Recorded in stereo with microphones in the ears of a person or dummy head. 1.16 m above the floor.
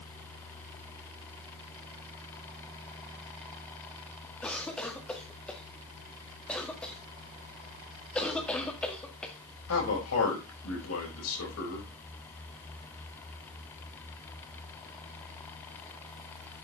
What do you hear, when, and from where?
4.4 s a cough: 10° left (ahead or behind), 2 m
9.7 s a man speaking: 80° left, 5.5 m